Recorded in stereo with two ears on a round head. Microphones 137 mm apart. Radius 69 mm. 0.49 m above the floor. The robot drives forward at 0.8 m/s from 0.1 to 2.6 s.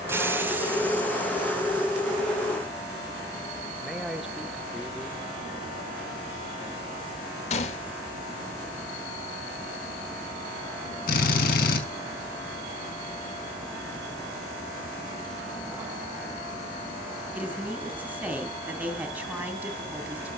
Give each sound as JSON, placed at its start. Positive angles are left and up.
{"t": 0.1, "sound": "a hiss", "side_deg": -15, "distance_m": 2.5}
{"t": 3.8, "sound": "a man speaking", "side_deg": -5, "distance_m": 1.1}
{"t": 7.5, "sound": "a gunshot", "side_deg": 45, "distance_m": 1.4}
{"t": 11.1, "sound": "a drill", "side_deg": 70, "distance_m": 5.0}
{"t": 17.4, "sound": "a woman speaking", "side_deg": -10, "distance_m": 3.5}